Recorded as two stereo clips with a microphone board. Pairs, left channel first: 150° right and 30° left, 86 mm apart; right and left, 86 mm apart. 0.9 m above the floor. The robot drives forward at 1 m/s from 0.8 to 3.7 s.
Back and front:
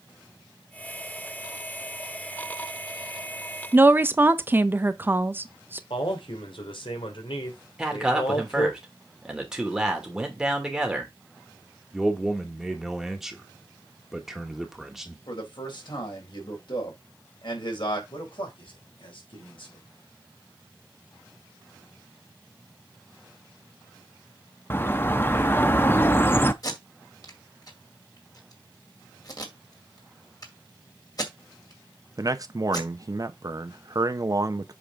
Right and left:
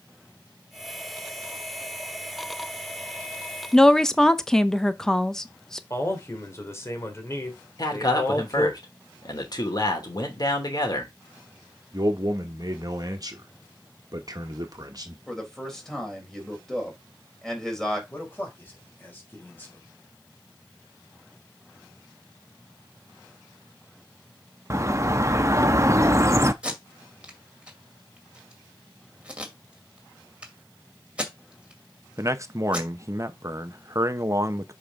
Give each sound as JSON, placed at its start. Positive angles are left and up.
{"t": 3.7, "sound": "a woman speaking", "azimuth_deg": -10, "distance_m": 0.7}
{"t": 5.9, "sound": "a man speaking", "azimuth_deg": -150, "distance_m": 2.5}
{"t": 7.8, "sound": "a man speaking", "azimuth_deg": -50, "distance_m": 2.5}
{"t": 11.9, "sound": "a man speaking", "azimuth_deg": 115, "distance_m": 1.5}
{"t": 15.3, "sound": "a man speaking", "azimuth_deg": -175, "distance_m": 3.5}
{"t": 18.1, "sound": "a man speaking", "azimuth_deg": -155, "distance_m": 4.5}
{"t": 24.7, "sound": "a bird", "azimuth_deg": 145, "distance_m": 0.7}
{"t": 26.6, "sound": "tape being pulled", "azimuth_deg": 170, "distance_m": 2.0}
{"t": 32.2, "sound": "a man speaking", "azimuth_deg": 55, "distance_m": 0.8}